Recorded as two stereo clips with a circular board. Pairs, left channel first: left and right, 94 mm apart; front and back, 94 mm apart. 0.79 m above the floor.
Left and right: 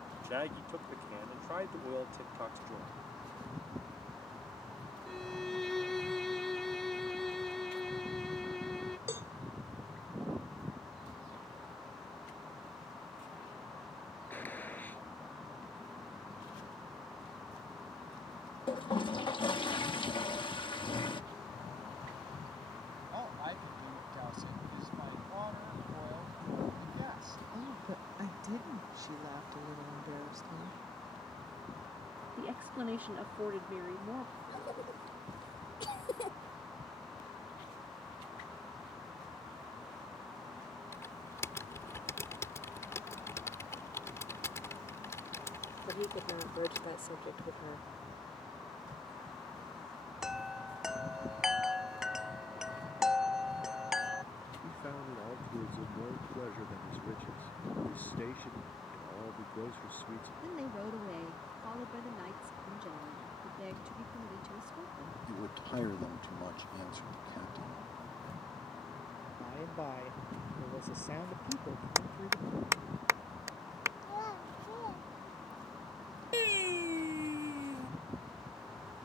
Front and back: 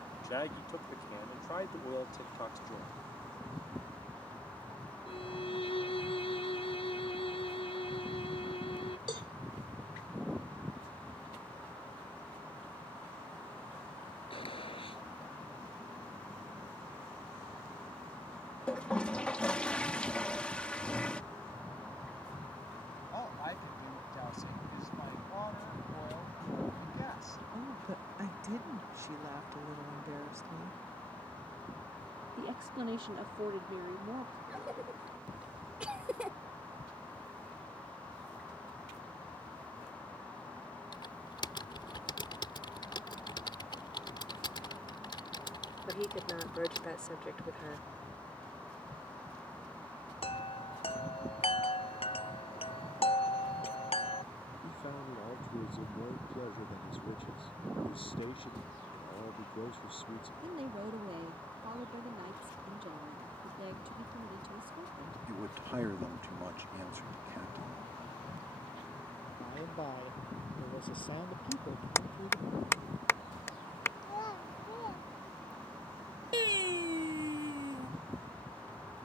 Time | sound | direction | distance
0.2 | a man speaking | 35° right | ?
5.1 | a violin | 5° left | ?
9.1 | a cowbell | 150° right | ?
14.3 | a gunshot | 20° left | ?
18.7 | a toilet flushing | 80° left | ?
23.1 | a woman speaking | 50° right | ?
27.5 | a woman speaking | 130° right | ?
32.4 | a woman speaking | 160° right | ?
34.5 | a cough | 105° left | ?
40.9 | typing on a keyboard | 30° left | ?
45.9 | a woman speaking | 80° left | ?
50.2 | a chime | 5° right | ?
54.6 | a man speaking | 20° left | ?
60.4 | a woman speaking | 170° right | ?
65.3 | a man speaking | 120° left | ?
69.4 | a man speaking | 25° left | ?
71.5 | a clap | 50° right | ?
74.0 | a child speaking | 40° left | ?
76.3 | singing | 140° right | ?